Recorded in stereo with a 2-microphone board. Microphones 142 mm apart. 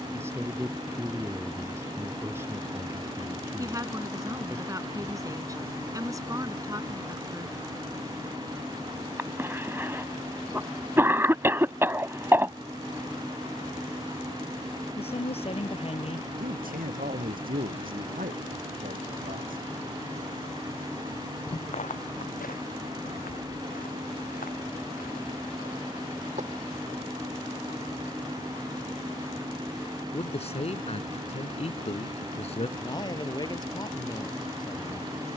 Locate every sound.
0.1 s a man speaking: 15° right (ahead or behind)
3.6 s a woman speaking: 25° right (ahead or behind)
9.2 s a cough: 15° right (ahead or behind)
15.0 s a woman speaking: 45° left (ahead or behind)
16.4 s a man speaking: 80° right
21.5 s footsteps: 35° left (ahead or behind); by 26.3 s 80° left
26.4 s tapping: 60° right (ahead or behind)
30.1 s a man speaking: 45° left (ahead or behind)
32.8 s a man speaking: 30° left (ahead or behind)